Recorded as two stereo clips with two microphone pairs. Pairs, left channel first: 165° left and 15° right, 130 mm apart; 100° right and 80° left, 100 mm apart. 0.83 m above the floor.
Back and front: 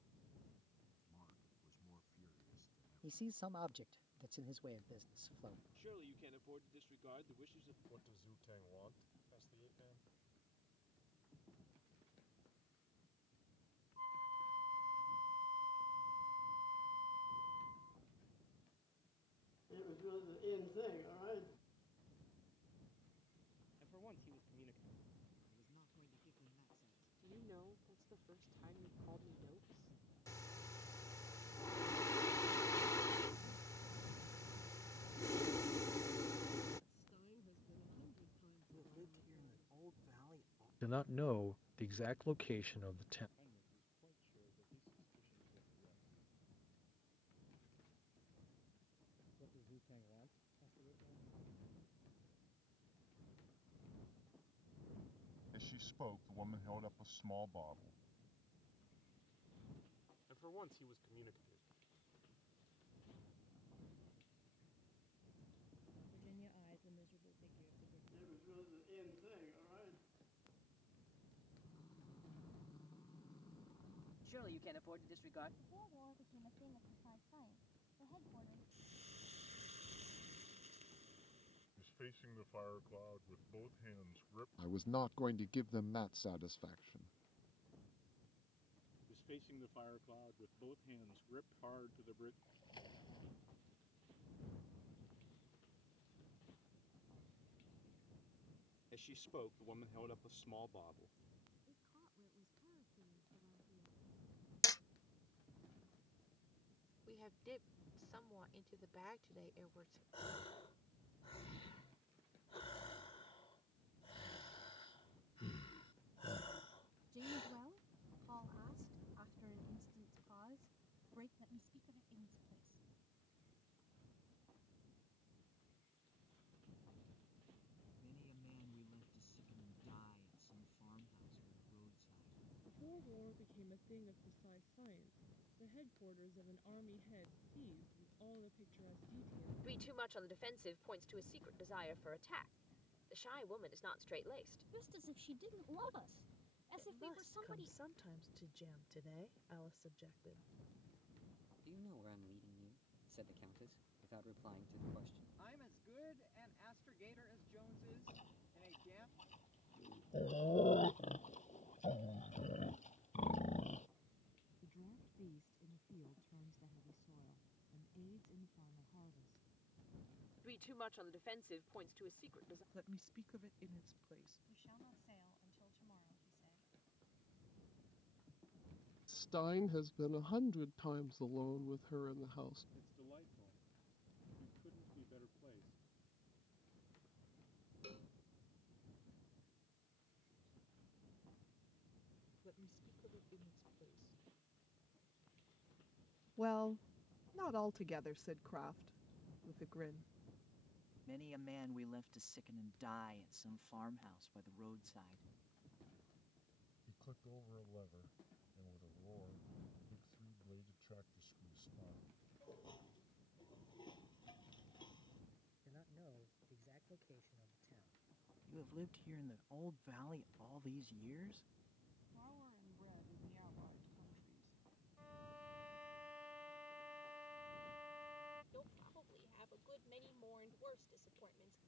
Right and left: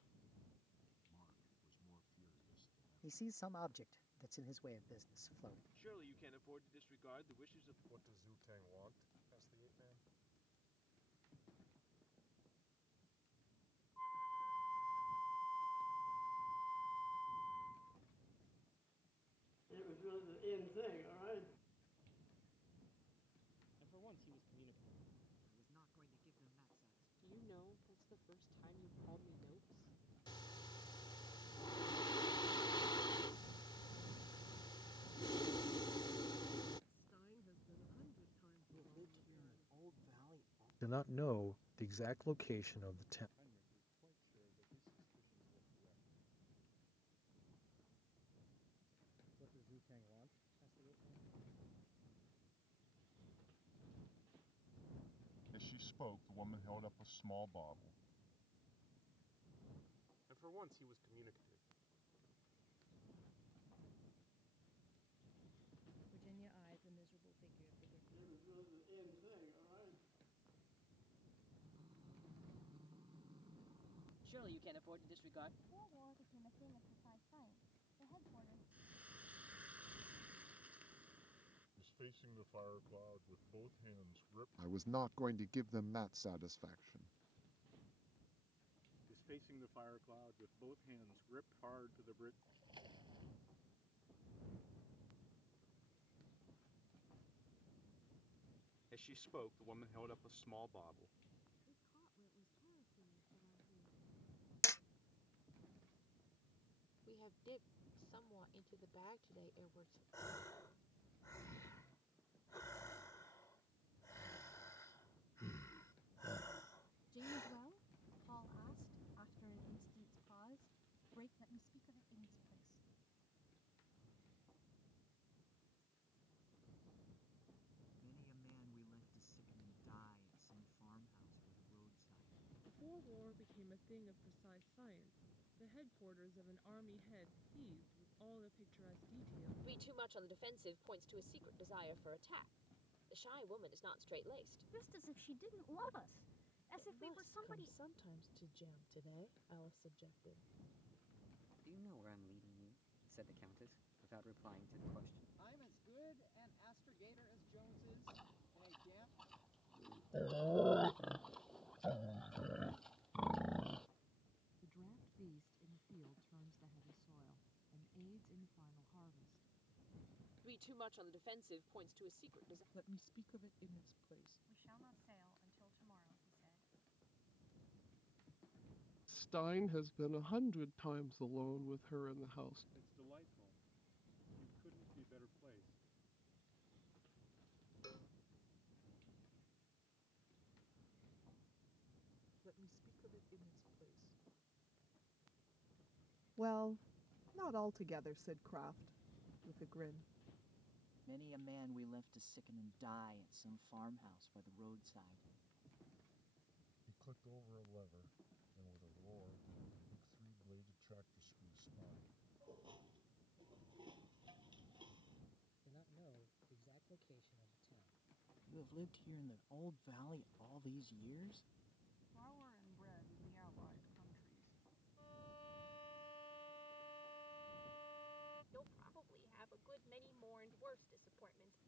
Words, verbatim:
Mark was more furious than ever. He sees some object that's in his way of business float. Surely you can't afford to disregard the wishes of... What does Zutang want? Asked the ape-man. It was really the in thing, all right? And for once, he was communicative. He was not going to give me nonsense. Do you know that's the first time you've called me dopes? Stein has been a hundred times. He lived here in an old valley. Do not know the exact location of the tent. Heinrich was quite sure that his suspicions were correct. What does Zutang want? Asked the ape-man. As she spoke, the woman held up a small bottle. And for once, he was communicative. Virginia eyed the miserable figure of the business. It was really the in thing, all right? Surely you can't afford to disregard. The Cold War became a thing of precise science. The headquarters... is facing the fire cloud with both hands gripped. I was not going to give them that satisfaction. Is facing the fire cloud with both hands gripped hard to the brick. As she spoke, the woman held up a small bottle. It caught where it was paraffin, said I hear. We have dipped somewhat into the bag today, Edwards. James well? Paul asked, after an instant's pause. Break, let me speak of it in this place. Many a man we left to sicken and die at some farmhouse by the roadside. Before war became a thing of precise science, the headquarters of an army head seized with all the picturesque details. To be too much on the defensive points to a secret desire for attack. The shy woman is not straight-laced. Just as if she didn't love us. As if we were somebody... Come sometimes to jam today, Alice subjected. Do you know where I'm leading you? Said the Countess, without replying to the question. I'm as good an astrogator as Jones is, in a damp... The drought beast in the field turns the heavy soil, and aids in the final harvest. To be too much on the defensive points to a secret desire. Let me speak of it in its place. We shall not sail until tomorrow, he said. Stein has been a hundred times alone with her in the house. It's delightful. We couldn't be better placed. Let me speak of it in its place. Well, not altogether, said Kraft, with a grin. Many a man we left to sicken and die at some farmhouse by the roadside. He clicked over a lever, and with a roar, the big three-bladed tractor screw spun. Do not know the exact location of the town. You have lived here in the old valley all these years? Flour and bread in the Allied countries. You'll probably have a good many more and worse disappointments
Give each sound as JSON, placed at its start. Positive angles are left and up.
{"t": 1.1, "sound": "a man speaking", "azimuth_deg": -135}
{"t": 3.0, "sound": "a man speaking", "azimuth_deg": -55}
{"t": 5.8, "sound": "a man speaking", "azimuth_deg": -25}
{"t": 7.9, "sound": "a man speaking", "azimuth_deg": 125}
{"t": 14.0, "sound": "a flute", "azimuth_deg": -20}
{"t": 19.7, "sound": "a man speaking", "azimuth_deg": -160}
{"t": 23.8, "sound": "a man speaking", "azimuth_deg": -125}
{"t": 25.4, "sound": "a man speaking", "azimuth_deg": 155}
{"t": 27.2, "sound": "a woman speaking", "azimuth_deg": -75}
{"t": 30.3, "sound": "breathing", "azimuth_deg": -135}
{"t": 36.9, "sound": "a woman speaking", "azimuth_deg": -170}
{"t": 38.7, "sound": "a man speaking", "azimuth_deg": 45}
{"t": 40.8, "sound": "a man speaking", "azimuth_deg": -125}
{"t": 43.4, "sound": "a man speaking", "azimuth_deg": 125}
{"t": 49.4, "sound": "a man speaking", "azimuth_deg": 130}
{"t": 55.5, "sound": "a man speaking", "azimuth_deg": -70}
{"t": 60.3, "sound": "a man speaking", "azimuth_deg": 120}
{"t": 66.1, "sound": "a woman speaking", "azimuth_deg": 170}
{"t": 68.1, "sound": "a man speaking", "azimuth_deg": 60}
{"t": 71.6, "sound": "breathing", "azimuth_deg": 110}
{"t": 74.2, "sound": "a man speaking", "azimuth_deg": 105}
{"t": 75.6, "sound": "a woman speaking", "azimuth_deg": -145}
{"t": 78.7, "sound": "frying", "azimuth_deg": 5}
{"t": 81.8, "sound": "a man speaking", "azimuth_deg": 85}
{"t": 84.6, "sound": "a man speaking", "azimuth_deg": 125}
{"t": 89.1, "sound": "a man speaking", "azimuth_deg": 135}
{"t": 92.4, "sound": "a splash", "azimuth_deg": 110}
{"t": 98.9, "sound": "a man speaking", "azimuth_deg": 180}
{"t": 101.7, "sound": "a woman speaking", "azimuth_deg": -75}
{"t": 104.6, "sound": "hammering", "azimuth_deg": -145}
{"t": 107.1, "sound": "a woman speaking", "azimuth_deg": -110}
{"t": 110.1, "sound": "a gasp", "azimuth_deg": -155}
{"t": 117.1, "sound": "a woman speaking", "azimuth_deg": -70}
{"t": 121.4, "sound": "a woman speaking", "azimuth_deg": -55}
{"t": 128.0, "sound": "a man speaking", "azimuth_deg": -160}
{"t": 132.7, "sound": "a woman speaking", "azimuth_deg": 170}
{"t": 139.6, "sound": "a woman speaking", "azimuth_deg": 80}
{"t": 144.7, "sound": "a woman speaking", "azimuth_deg": -40}
{"t": 146.8, "sound": "a woman speaking", "azimuth_deg": -105}
{"t": 151.7, "sound": "a man speaking", "azimuth_deg": 15}
{"t": 155.4, "sound": "a woman speaking", "azimuth_deg": -120}
{"t": 158.1, "sound": "chewing", "azimuth_deg": 175}
{"t": 164.6, "sound": "a woman speaking", "azimuth_deg": 175}
{"t": 170.4, "sound": "a woman speaking", "azimuth_deg": 85}
{"t": 172.7, "sound": "a woman speaking", "azimuth_deg": -100}
{"t": 174.5, "sound": "a woman speaking", "azimuth_deg": 145}
{"t": 179.1, "sound": "a woman speaking", "azimuth_deg": -165}
{"t": 182.7, "sound": "a man speaking", "azimuth_deg": 155}
{"t": 187.8, "sound": "a cowbell", "azimuth_deg": -55}
{"t": 192.4, "sound": "a woman speaking", "azimuth_deg": 130}
{"t": 196.4, "sound": "a woman speaking", "azimuth_deg": 70}
{"t": 201.1, "sound": "a man speaking", "azimuth_deg": 65}
{"t": 206.9, "sound": "a man speaking", "azimuth_deg": 115}
{"t": 212.4, "sound": "dishes clattering", "azimuth_deg": 110}
{"t": 215.7, "sound": "a man speaking", "azimuth_deg": -85}
{"t": 218.5, "sound": "a man speaking", "azimuth_deg": -95}
{"t": 222.1, "sound": "a woman speaking", "azimuth_deg": -40}
{"t": 225.0, "sound": "a violin", "azimuth_deg": -95}
{"t": 228.5, "sound": "a woman speaking", "azimuth_deg": -170}